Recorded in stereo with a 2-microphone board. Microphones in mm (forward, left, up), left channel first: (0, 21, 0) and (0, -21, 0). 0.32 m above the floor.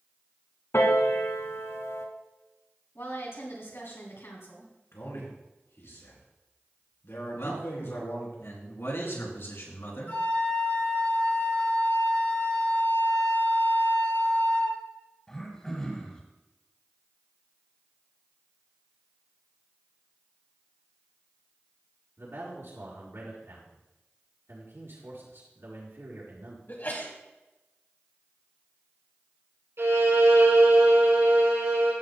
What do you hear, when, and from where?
0.7 s a piano: 70° left (ahead or behind), 1.2 m
3.0 s a woman speaking: 65° left (ahead or behind), 2.5 m
4.9 s a man speaking: 70° left (ahead or behind), 3.5 m
7.3 s a man speaking: 65° left (ahead or behind), 3 m
10.1 s a flute: 40° left (ahead or behind), 4 m
15.3 s throat clearing: 15° left (ahead or behind), 2 m
22.2 s a man speaking: 65° right (ahead or behind), 4 m
26.7 s a sneeze: 45° left (ahead or behind), 1.8 m
29.8 s a violin: 70° right (ahead or behind), 5 m